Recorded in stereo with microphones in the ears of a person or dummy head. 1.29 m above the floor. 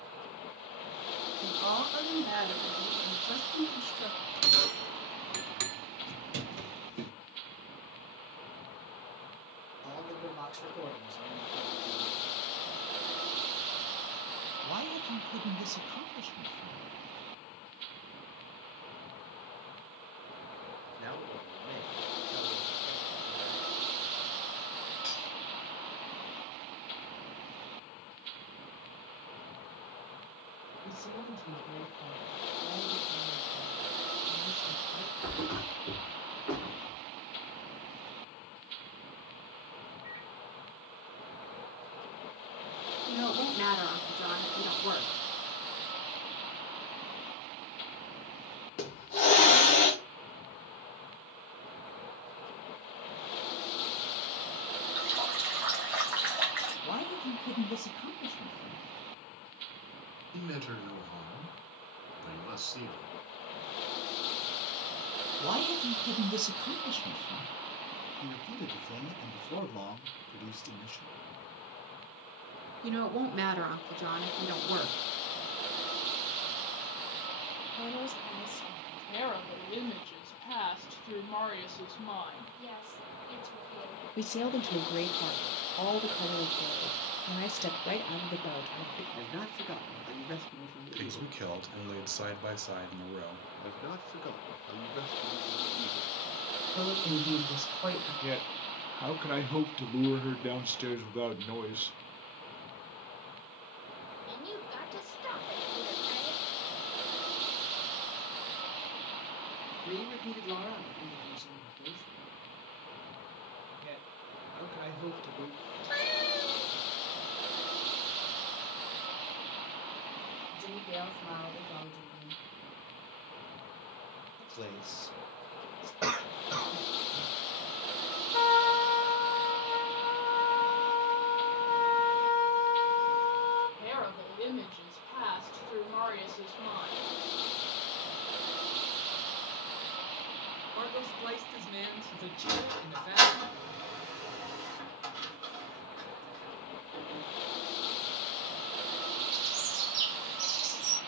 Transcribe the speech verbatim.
All doesn't matter. Just be instructed. All the good box recordings. Why have you hidden this accomplishment from me? Now we're going to make tell you we sailed into a great harbor, all the colors bright, and I stepped right You know, it won't matter, Uncle John, if we don't work. Why have you hidden this accomplishment from me? He meant her no harm, but he must see her. Why have you hidden this accomplishment from me? He repeated the thing and before long produced admission. You know, it won't matter, Uncle John, if we don't work. Anna's eyes sparkled. Terrible images passed through Marius's mind. Yes, answered Theo. We sailed into a great harbor, all the color of gold, and I stepped right out of the boat on a big... I've not forgotten how you rescued me from the Pigs eagle. Pigs were killed and laid side by side in a row. I've not forgotten how you rescued me from the eagle. Philip indeed was quite... Yet, how can I hope to lure her downstairs without noise? And you've got to stop it, Peter Craig. Free, repeated Laura with indignation in her face. Yet, how can I hope to lure... Jimmy Dale smiled indulgently. A place. Terrible images passed through Marius's mind. Margot spliced his man to the chair in a fashion.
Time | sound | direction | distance
1.4 | a woman speaking | 45° right (ahead or behind) | 0.7 m
4.2 | a bell | 65° right (ahead or behind) | 0.7 m
9.8 | a man speaking | centre (ahead or behind) | 1.0 m
14.6 | a man speaking | 80° right | 0.6 m
20.8 | a man speaking | 55° right (ahead or behind) | 0.9 m
25.0 | cutlery clinking | 5° right (ahead or behind) | 1.7 m
30.8 | a woman speaking | 50° left (ahead or behind) | 1.8 m
35.2 | a thud | 50° right (ahead or behind) | 1.8 m
40.0 | a microwave | 70° right (ahead or behind) | 1.3 m
43.1 | a woman speaking | 65° left (ahead or behind) | 1.7 m
48.8 | a hiss | 40° left (ahead or behind) | 0.7 m
55.0 | a running tap | 10° right (ahead or behind) | 0.9 m
56.8 | a man speaking | 50° left (ahead or behind) | 0.7 m
60.3 | a man speaking | 80° right | 2 m
65.4 | a man speaking | 25° right (ahead or behind) | 0.7 m
68.2 | a man speaking | 40° left (ahead or behind) | 1.1 m
72.8 | a woman speaking | 50° right (ahead or behind) | 0.6 m
77.8 | a woman speaking | 25° left (ahead or behind) | 0.6 m
79.1 | a woman speaking | 30° left (ahead or behind) | 0.6 m
82.5 | a woman speaking | 30° left (ahead or behind) | 1.8 m
84.2 | a woman speaking | 40° left (ahead or behind) | 0.6 m
89.1 | a man speaking | 5° left (ahead or behind) | 1.7 m
90.9 | a man speaking | 50° right (ahead or behind) | 0.6 m
93.6 | a man speaking | 55° left (ahead or behind) | 0.6 m
96.8 | a woman speaking | 15° right (ahead or behind) | 2 m
98.2 | a man speaking | 10° right (ahead or behind) | 0.5 m
104.3 | a woman speaking | 25° left (ahead or behind) | 2.0 m
109.8 | a man speaking | 5° left (ahead or behind) | 2.0 m
113.8 | a man speaking | 65° right (ahead or behind) | 1.3 m
115.6 | a cat meowing | 25° left (ahead or behind) | 1.2 m
120.5 | a woman speaking | 10° left (ahead or behind) | 1.4 m
124.4 | a man speaking | 45° left (ahead or behind) | 1.1 m
126.0 | a cough | 15° right (ahead or behind) | 2 m
128.3 | a trumpet | 60° left (ahead or behind) | 1.1 m
133.8 | a woman speaking | 60° left (ahead or behind) | 1.2 m
140.8 | a man speaking | 55° right (ahead or behind) | 1.2 m
142.4 | a sliding door | 15° right (ahead or behind) | 1.5 m
149.3 | a bird | 85° right | 1.0 m